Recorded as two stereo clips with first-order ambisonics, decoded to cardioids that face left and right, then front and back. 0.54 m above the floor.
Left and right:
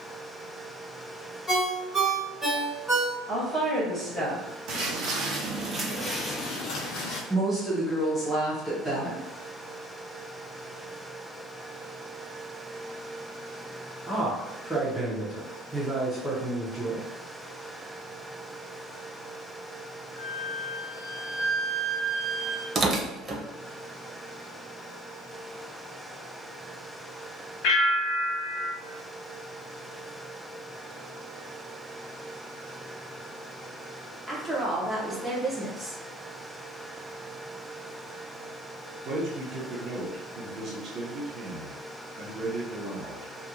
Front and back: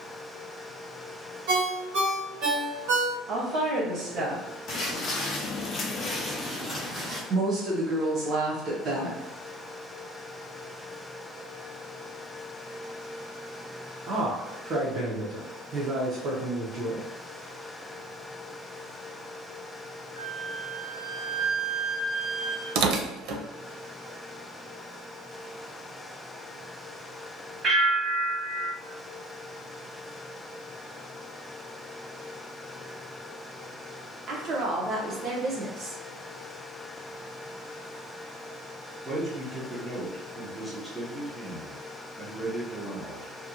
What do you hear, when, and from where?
1.5 s a ringtone: straight behind, 1.6 m
3.3 s a woman speaking: 165° left, 1.2 m
4.7 s footsteps: 60° right, 1.1 m; by 7.2 s 100° left, 1.0 m
7.3 s a woman speaking: 165° right, 0.7 m
14.1 s a man speaking: 170° right, 0.7 m
20.1 s a flute: 45° right, 0.8 m
22.8 s tearing paper: 160° right, 0.5 m
27.6 s a bell: 115° left, 0.9 m
34.3 s a woman speaking: 175° right, 0.7 m
39.0 s a man speaking: 95° right, 0.7 m